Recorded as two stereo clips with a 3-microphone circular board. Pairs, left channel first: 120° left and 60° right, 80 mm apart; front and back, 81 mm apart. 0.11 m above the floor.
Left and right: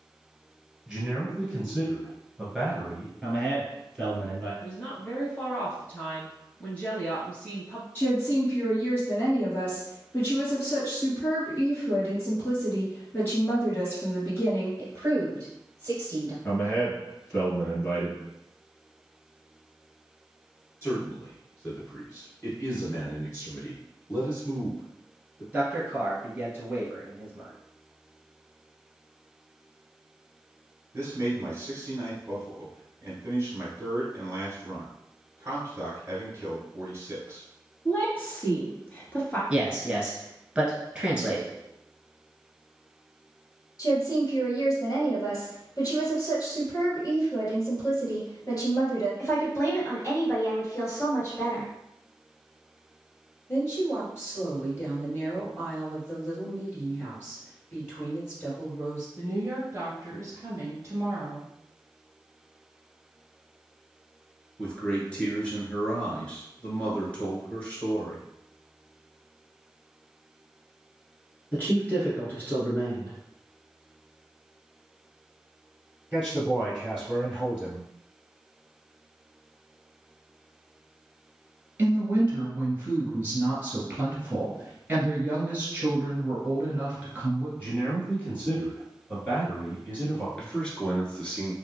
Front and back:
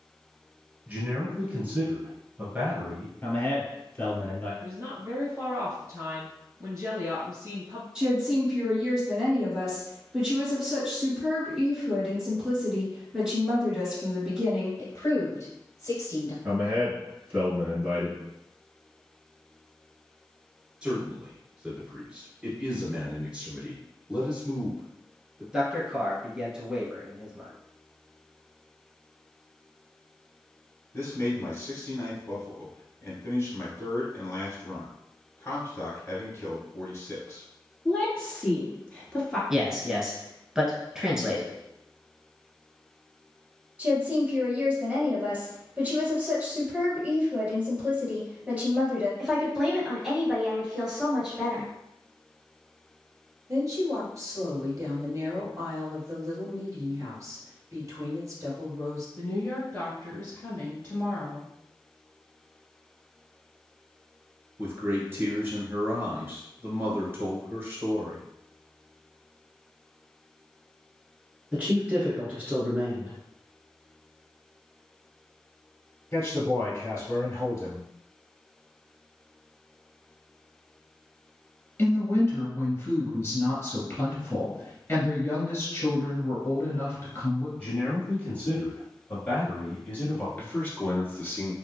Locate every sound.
0.9 s a man speaking: 145° right, 1.1 m
3.2 s a man speaking: 25° left, 1.9 m
4.6 s a woman speaking: straight behind, 1.5 m
8.0 s a woman speaking: 115° left, 1.3 m
14.8 s a woman speaking: 25° right, 1.3 m
16.4 s a man speaking: straight behind, 1.8 m
20.8 s a man speaking: 110° left, 1.8 m
25.5 s a man speaking: 110° right, 1.2 m
30.9 s a man speaking: 30° right, 1.3 m
37.9 s a woman speaking: 65° left, 1.3 m
39.5 s a man speaking: 110° right, 1.1 m
43.8 s a woman speaking: 115° left, 1.7 m
49.2 s a woman speaking: 95° left, 1.6 m
53.5 s a woman speaking: 170° left, 1.9 m
59.2 s a woman speaking: 45° right, 1.7 m
64.6 s a man speaking: straight behind, 1.2 m
71.5 s a man speaking: 130° left, 1.5 m
76.1 s a man speaking: 25° left, 1.9 m
81.8 s a woman speaking: 15° right, 1.7 m
87.6 s a man speaking: 65° left, 1.6 m
90.4 s a man speaking: 50° left, 1.3 m